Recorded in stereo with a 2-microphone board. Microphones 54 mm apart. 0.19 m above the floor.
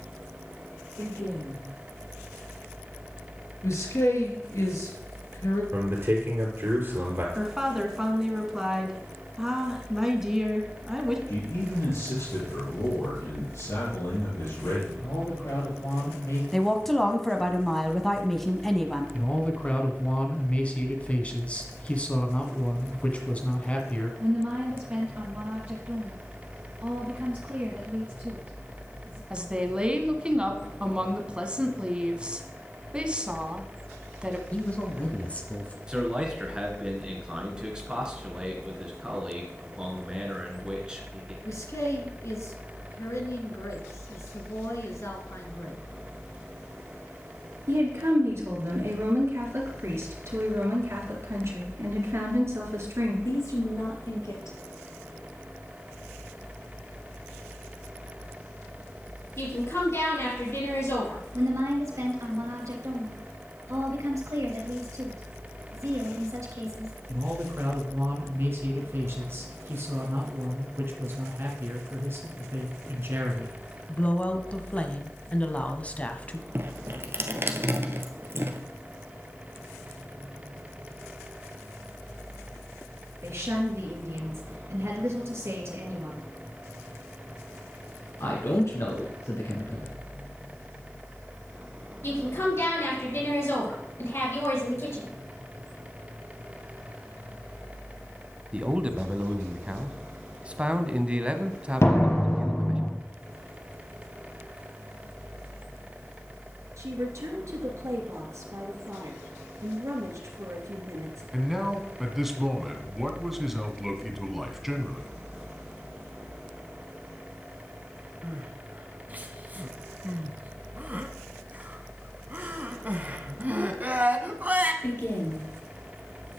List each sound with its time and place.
1.0 s a woman speaking: 60° left (ahead or behind), 6 m
3.6 s a man speaking: 60° left (ahead or behind), 3.5 m
5.7 s a man speaking: 50° right (ahead or behind), 3.5 m
7.3 s a woman speaking: 10° right (ahead or behind), 2.5 m
11.3 s a man speaking: 65° left (ahead or behind), 5.5 m
15.0 s a man speaking: 60° left (ahead or behind), 6 m
16.5 s a woman speaking: 5° left (ahead or behind), 1.0 m
19.1 s a man speaking: 25° left (ahead or behind), 1.8 m
24.2 s a woman speaking: 30° right (ahead or behind), 1.5 m
29.3 s a woman speaking: 20° right (ahead or behind), 1.5 m
34.5 s a man speaking: 25° left (ahead or behind), 1.7 m
35.9 s a man speaking: 15° right (ahead or behind), 2.5 m
41.5 s a man speaking: 60° left (ahead or behind), 2.5 m
47.7 s a woman speaking: 50° right (ahead or behind), 3.5 m
53.2 s a woman speaking: 70° left (ahead or behind), 4 m
59.4 s a woman speaking: 55° left (ahead or behind), 5 m
61.3 s a woman speaking: 70° right (ahead or behind), 3.5 m
67.1 s a man speaking: 45° right (ahead or behind), 2.5 m
73.9 s a woman speaking: 25° left (ahead or behind), 1.0 m
76.5 s dripping: 45° right (ahead or behind), 1.1 m
83.2 s a woman speaking: 50° right (ahead or behind), 3.5 m
88.2 s a man speaking: 60° left (ahead or behind), 2 m
92.0 s a woman speaking: 50° left (ahead or behind), 4 m
98.5 s a man speaking: 20° right (ahead or behind), 1.0 m
101.8 s a door slam: 55° left (ahead or behind), 3.5 m
106.8 s a woman speaking: 65° right (ahead or behind), 3 m
111.3 s a man speaking: 5° right (ahead or behind), 1.6 m
118.2 s crying: 30° right (ahead or behind), 1.1 m
124.8 s a woman speaking: 50° left (ahead or behind), 4.5 m